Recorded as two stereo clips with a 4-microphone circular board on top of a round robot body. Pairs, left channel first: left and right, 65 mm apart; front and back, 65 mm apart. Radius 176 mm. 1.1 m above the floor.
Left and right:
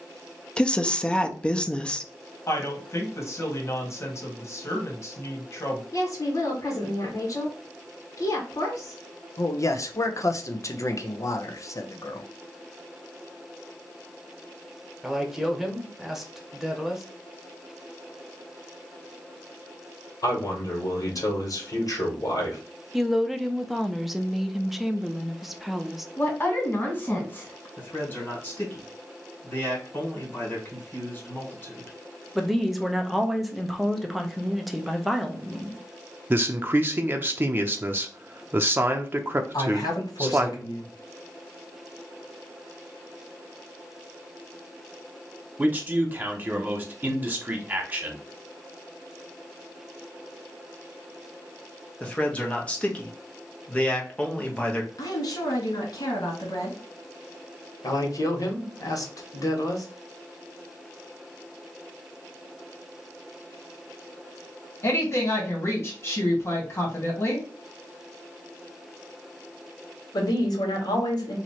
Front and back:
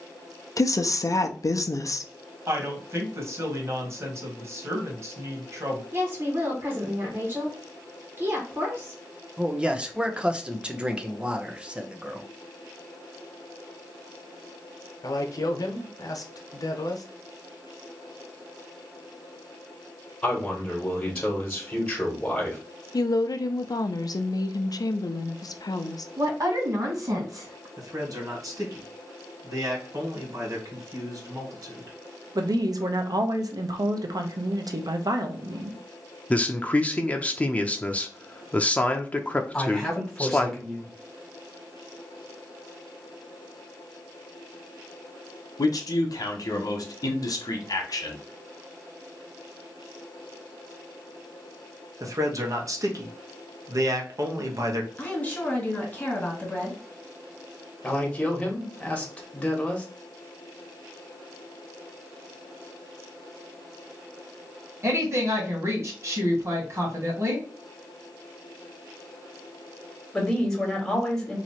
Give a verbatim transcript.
'Tis a sad business. I don't think the silly nonsense of the servants need trouble. Yes, we will presently, Aunt Rachel. Yeah, of course. Oh, yes, we're accustomed to drinking water, said the girl. Shall I kill him? Asked Daedalus. I wonder, will he tell his future wife? He loaded him with honors and made him chamberlain of his palace. What utter nonsense! The threads are not sticky. They act only by their confused multitude. But these were not always imposed upon community by violent means. This increasing abstemiousness, the sign of decrepitude, I haven't forsaken you. Which do you count your most indiscreet action? The threads are not sticky. They act only by their... I am sure I do not care about the bread. Shall I kill him? Asked Daedalus. Anything I can reach, she replied confidently. But these were not always in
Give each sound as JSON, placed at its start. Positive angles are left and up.
{"t": 0.6, "sound": "a woman speaking", "azimuth_deg": 15, "distance_m": 0.8}
{"t": 2.5, "sound": "a woman speaking", "azimuth_deg": 135, "distance_m": 1.8}
{"t": 5.9, "sound": "a woman speaking", "azimuth_deg": 125, "distance_m": 1.4}
{"t": 9.4, "sound": "a man speaking", "azimuth_deg": 110, "distance_m": 0.9}
{"t": 15.0, "sound": "a man speaking", "azimuth_deg": -5, "distance_m": 1.2}
{"t": 20.2, "sound": "a man speaking", "azimuth_deg": 75, "distance_m": 1.7}
{"t": 22.9, "sound": "a woman speaking", "azimuth_deg": -5, "distance_m": 0.7}
{"t": 26.2, "sound": "a woman speaking", "azimuth_deg": 150, "distance_m": 2.0}
{"t": 27.8, "sound": "a man speaking", "azimuth_deg": 145, "distance_m": 2.0}
{"t": 32.4, "sound": "a woman speaking", "azimuth_deg": 180, "distance_m": 0.9}
{"t": 36.3, "sound": "a man speaking", "azimuth_deg": -55, "distance_m": 0.8}
{"t": 39.5, "sound": "a man speaking", "azimuth_deg": 80, "distance_m": 1.7}
{"t": 45.6, "sound": "a man speaking", "azimuth_deg": -25, "distance_m": 1.1}
{"t": 52.0, "sound": "a man speaking", "azimuth_deg": 160, "distance_m": 1.4}
{"t": 55.0, "sound": "a woman speaking", "azimuth_deg": 70, "distance_m": 1.9}
{"t": 57.8, "sound": "a man speaking", "azimuth_deg": 70, "distance_m": 1.7}
{"t": 64.8, "sound": "a woman speaking", "azimuth_deg": 135, "distance_m": 1.8}
{"t": 70.1, "sound": "a woman speaking", "azimuth_deg": 80, "distance_m": 1.6}